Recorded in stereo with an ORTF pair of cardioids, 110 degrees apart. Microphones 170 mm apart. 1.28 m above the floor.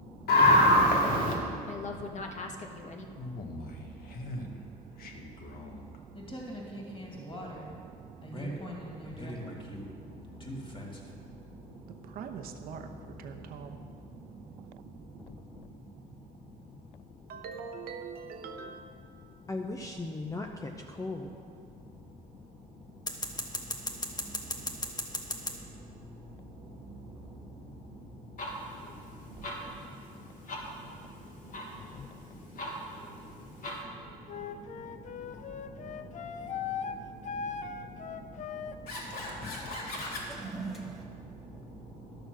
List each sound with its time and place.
0.3 s a scream: 70° left, 2.5 m; by 1.4 s 55° left, 2.5 m
1.7 s a woman speaking: 45° left, 1.3 m
3.2 s a man speaking: 65° left, 1.6 m
6.1 s a woman speaking: 35° left, 2.5 m
8.3 s a man speaking: 30° left, 2.5 m
11.9 s a woman speaking: 60° right, 0.9 m
17.3 s a ringtone: 65° right, 0.8 m
19.5 s a woman speaking: 20° left, 0.6 m
23.1 s scissors: 25° left, 1.1 m
28.4 s ticking: 55° left, 1.8 m
34.3 s a flute: 50° left, 0.5 m
38.9 s a zipper: 70° left, 2.5 m
40.3 s a toilet flushing: straight ahead, 1.6 m